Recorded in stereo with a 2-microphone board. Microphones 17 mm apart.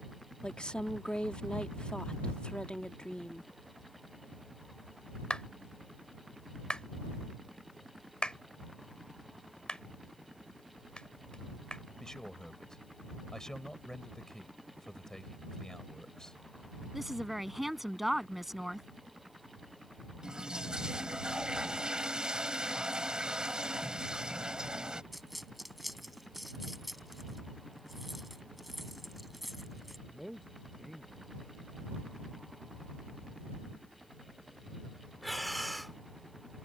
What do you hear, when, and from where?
0.4 s a woman speaking: 70° left (ahead or behind)
5.3 s a clap: 75° left (ahead or behind)
12.0 s a man speaking: 30° left (ahead or behind)
16.9 s a woman speaking: 15° right (ahead or behind)
20.2 s a toilet flushing: 55° right (ahead or behind)
25.1 s a dropped coin: 10° right (ahead or behind)
30.1 s a man speaking: centre (ahead or behind)
35.2 s breathing: 5° left (ahead or behind)